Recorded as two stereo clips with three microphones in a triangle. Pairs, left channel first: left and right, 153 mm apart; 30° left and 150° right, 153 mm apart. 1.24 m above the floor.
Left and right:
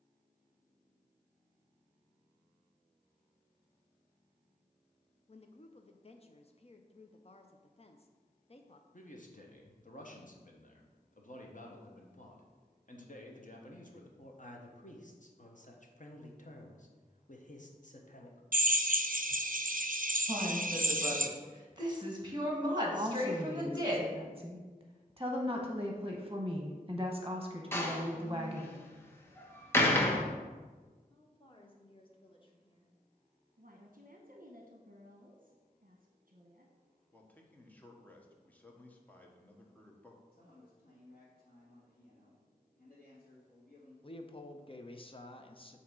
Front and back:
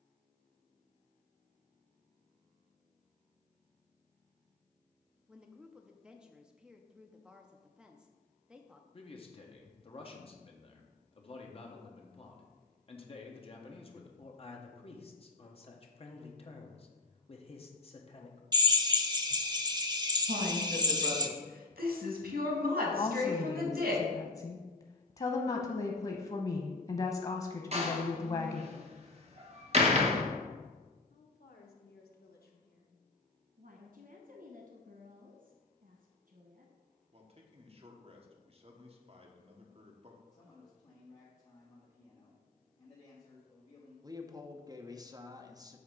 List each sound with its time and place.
5.3 s a woman speaking: 130° left, 0.5 m
8.9 s a man speaking: 75° left, 1.1 m
14.2 s a man speaking: 75° left, 1.0 m
18.5 s a drill: 90° right, 0.5 m
20.3 s a woman speaking: 150° right, 1.8 m
23.0 s a woman speaking: 20° right, 0.8 m
27.7 s a door slam: 165° left, 1.0 m
31.1 s a woman speaking: 35° left, 1.2 m
33.6 s a woman speaking: 120° right, 0.8 m
37.1 s a man speaking: 170° left, 1.0 m
40.3 s a man speaking: 75° left, 1.6 m
44.0 s a man speaking: 145° left, 0.7 m